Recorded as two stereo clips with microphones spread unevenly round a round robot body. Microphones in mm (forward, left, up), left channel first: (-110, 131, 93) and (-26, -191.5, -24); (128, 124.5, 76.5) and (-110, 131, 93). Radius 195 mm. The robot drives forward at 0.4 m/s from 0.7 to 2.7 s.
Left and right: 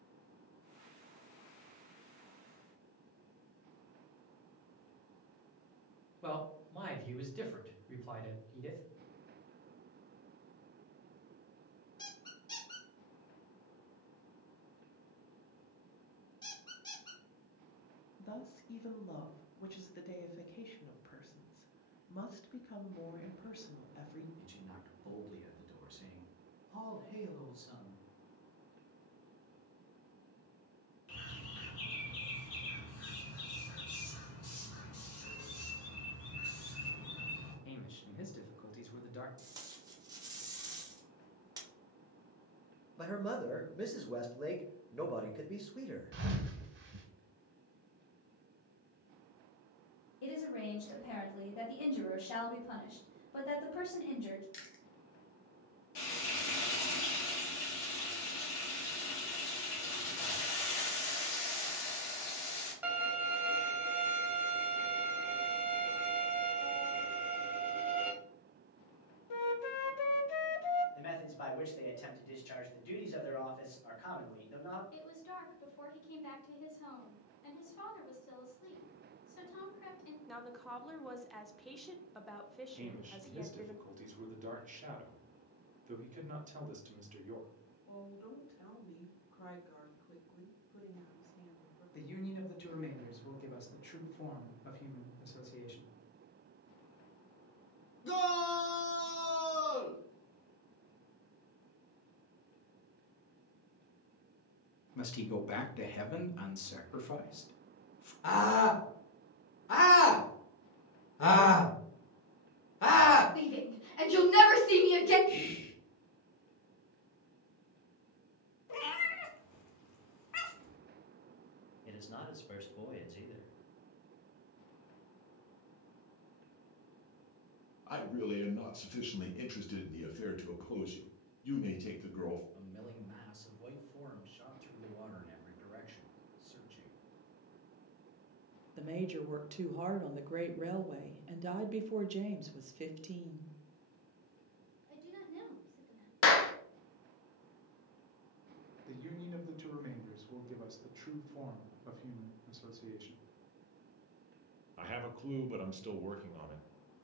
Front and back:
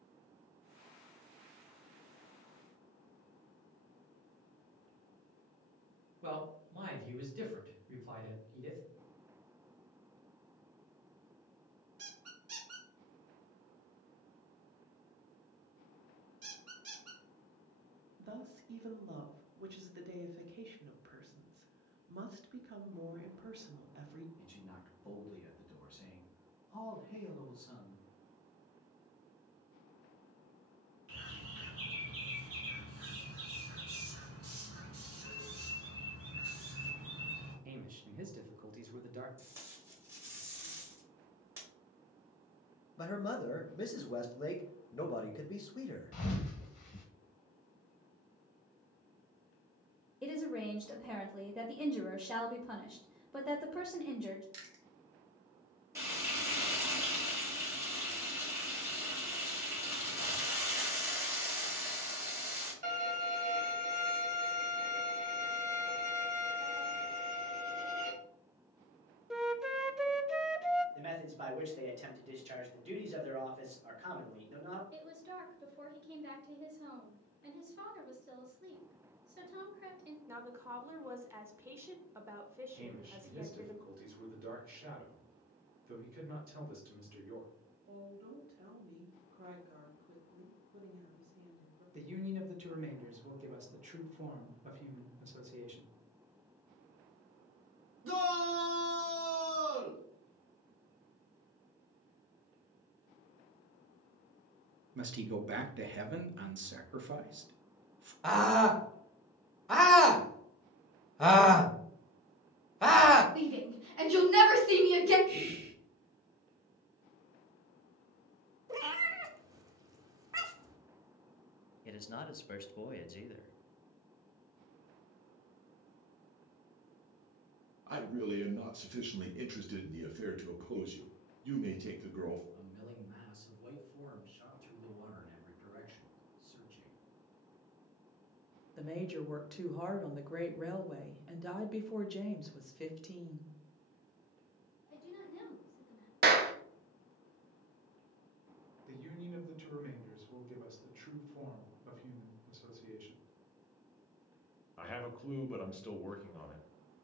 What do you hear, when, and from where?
6.2 s a man speaking: 145° right, 1.3 m
12.0 s a squeak: 170° right, 1.5 m
18.2 s a woman speaking: 175° left, 0.9 m
24.4 s a man speaking: 80° right, 1.4 m
31.1 s a bird: 155° left, 1.4 m
37.6 s a man speaking: 165° left, 0.7 m
39.4 s tape being pulled: 105° right, 0.9 m
43.0 s a man speaking: 35° right, 0.6 m
46.1 s a thud: 15° right, 0.5 m
50.2 s a woman speaking: 90° left, 0.9 m
54.5 s chewing: 160° left, 1.0 m
56.0 s frying: 100° left, 2 m
62.8 s a violin: 135° right, 0.9 m
69.3 s a flute: 85° left, 0.5 m
71.0 s a man speaking: 115° left, 2 m
74.9 s a woman speaking: 140° left, 2 m
80.3 s a woman speaking: 110° right, 0.6 m
82.8 s a man speaking: 130° right, 1.2 m
87.8 s a woman speaking: 135° left, 1.7 m
91.9 s a man speaking: 170° left, 1.2 m
98.0 s a shout: 170° left, 1.6 m
105.0 s a man speaking: 145° left, 0.8 m
108.2 s a scream: 75° left, 0.9 m
113.3 s a shout: 160° left, 1.6 m
115.3 s whispering: straight behind, 0.8 m
118.7 s a cat meowing: 105° left, 0.6 m
121.8 s a man speaking: 25° left, 0.6 m
127.9 s a man speaking: 155° left, 0.7 m
132.5 s a man speaking: 130° right, 2 m
138.8 s a woman speaking: 85° right, 0.5 m
144.9 s a woman speaking: 85° right, 1.1 m
146.2 s a clap: 160° left, 0.7 m
148.9 s a man speaking: 130° right, 1.0 m
154.8 s a man speaking: 80° right, 0.5 m